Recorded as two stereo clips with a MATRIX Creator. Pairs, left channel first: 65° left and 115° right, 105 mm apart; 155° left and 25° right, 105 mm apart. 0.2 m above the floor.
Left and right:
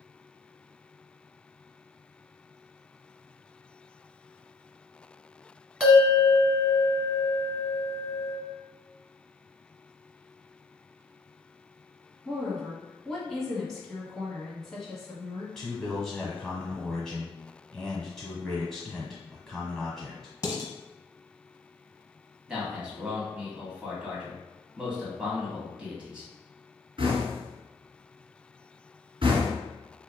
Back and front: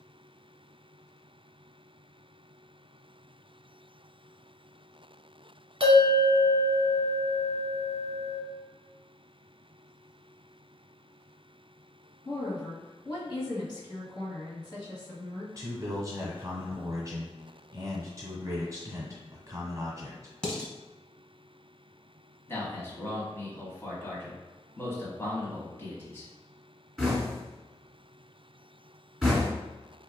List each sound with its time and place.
5.8 s a bell: 20° right, 1.0 m
12.2 s a woman speaking: 155° left, 1.4 m
15.6 s a man speaking: 20° right, 1.5 m
20.4 s dishes clattering: 80° left, 1.0 m
22.5 s a man speaking: straight behind, 1.2 m
27.0 s knocking: 110° right, 1.6 m